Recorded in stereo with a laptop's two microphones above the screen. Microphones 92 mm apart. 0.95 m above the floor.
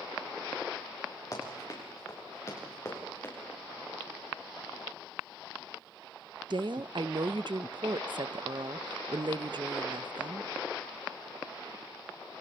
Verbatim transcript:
Dale, I know you drink port, said the Earl, when Lady Julia left them.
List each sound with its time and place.
1.3 s running footsteps: 40° left (ahead or behind), 7.5 m; by 3.4 s 30° left (ahead or behind), 8 m
6.5 s a woman speaking: 60° right (ahead or behind), 0.5 m